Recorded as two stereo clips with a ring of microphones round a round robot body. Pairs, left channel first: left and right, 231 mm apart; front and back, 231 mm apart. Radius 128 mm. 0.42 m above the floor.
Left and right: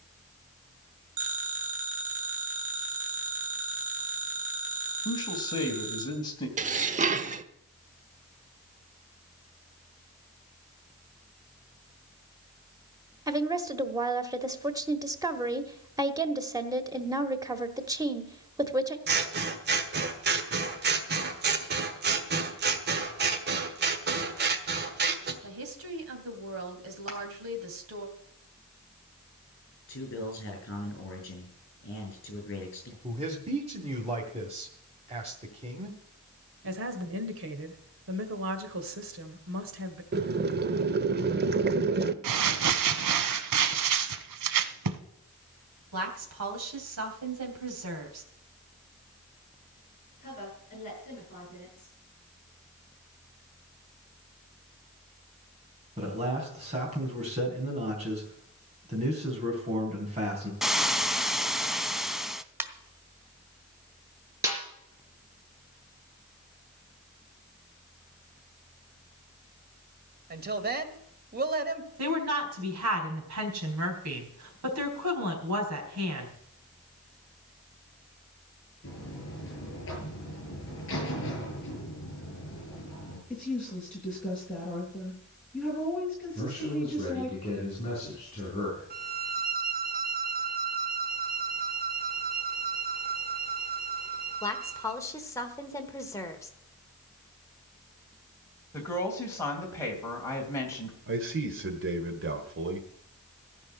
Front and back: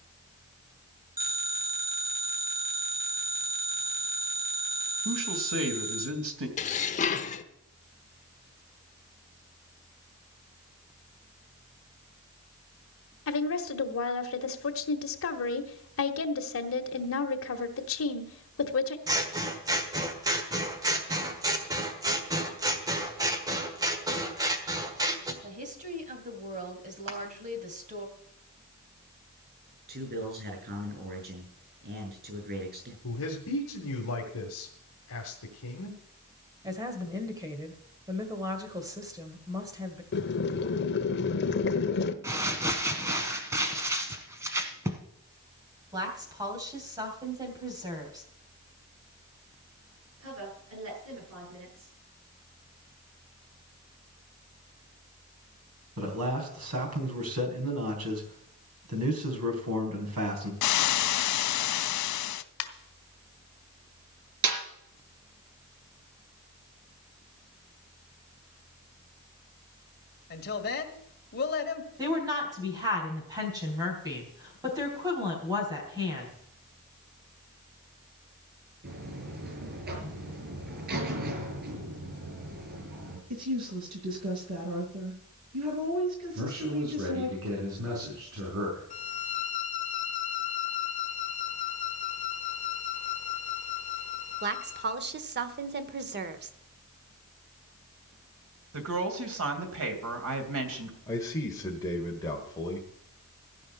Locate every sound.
1.2 s a phone ringing: 120° right, 2 m
5.0 s a man speaking: 165° left, 2.5 m
6.6 s dishes clattering: 45° right, 0.7 m
13.3 s a woman speaking: 15° right, 1.5 m
19.1 s scissors: 110° right, 1.4 m
25.4 s a woman speaking: 120° right, 2.5 m
27.1 s crushing: 150° right, 3.5 m
29.9 s a man speaking: 135° left, 6.5 m
33.0 s a man speaking: 25° right, 1.9 m
36.6 s a woman speaking: 105° right, 1.9 m
40.1 s boiling: 45° right, 0.7 m
42.2 s crumpling: 100° right, 1.0 m
45.9 s a woman speaking: 105° right, 2.5 m
50.2 s a woman speaking: 155° left, 7.5 m
56.0 s a man speaking: 155° right, 4 m
60.6 s frying: straight ahead, 0.6 m
62.6 s a ringtone: 10° right, 1.5 m
64.4 s a snare drum: 170° right, 3.5 m
70.3 s a woman speaking: 45° right, 1.8 m
72.0 s a woman speaking: 105° right, 4 m
78.8 s a buzzer: 135° left, 7 m
83.3 s a woman speaking: 175° left, 6 m
86.3 s a man speaking: 160° left, 6 m
88.9 s a violin: 50° right, 1.4 m
94.4 s a woman speaking: 165° left, 1.3 m
98.7 s a woman speaking: 170° left, 3 m
101.1 s a man speaking: 75° right, 1.6 m